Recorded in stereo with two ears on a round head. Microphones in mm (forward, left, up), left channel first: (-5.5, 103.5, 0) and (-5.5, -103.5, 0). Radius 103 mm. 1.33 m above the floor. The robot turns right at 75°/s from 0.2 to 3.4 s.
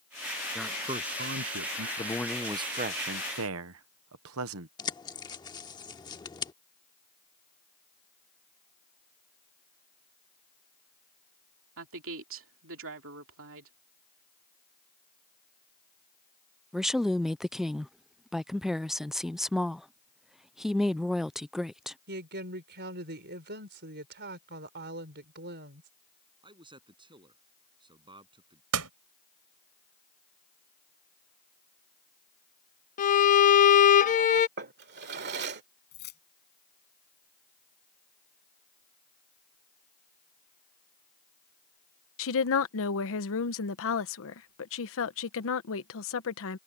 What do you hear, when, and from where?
0.6 s a man speaking: 175° left; by 1.9 s 85° right
2.0 s a man speaking: 155° left; by 4.7 s 100° right
4.8 s a bird: 20° left (ahead or behind)
11.8 s a woman speaking: 60° right (ahead or behind)
16.7 s a woman speaking: centre (ahead or behind)
22.1 s a woman speaking: 45° right (ahead or behind)
26.4 s a man speaking: 20° right (ahead or behind)
28.7 s a door slam: 70° right (ahead or behind)
33.0 s a violin: 35° left (ahead or behind)
34.6 s a drawer: 45° right (ahead or behind)
35.9 s keys jangling: 45° left (ahead or behind)
42.2 s a woman speaking: 60° left (ahead or behind)